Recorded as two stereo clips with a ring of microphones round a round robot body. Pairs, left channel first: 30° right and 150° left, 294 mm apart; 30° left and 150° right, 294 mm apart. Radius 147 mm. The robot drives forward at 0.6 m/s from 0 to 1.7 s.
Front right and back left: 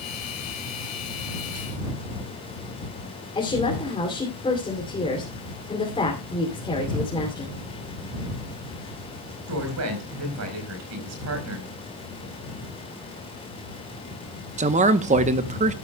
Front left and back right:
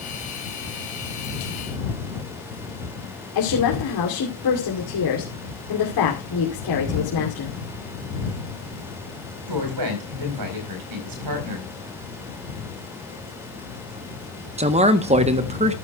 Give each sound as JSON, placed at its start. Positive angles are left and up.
{"t": 3.4, "sound": "a woman speaking", "azimuth_deg": 45, "distance_m": 2.5}
{"t": 9.5, "sound": "a woman speaking", "azimuth_deg": -170, "distance_m": 4.5}
{"t": 14.6, "sound": "a man speaking", "azimuth_deg": 175, "distance_m": 0.8}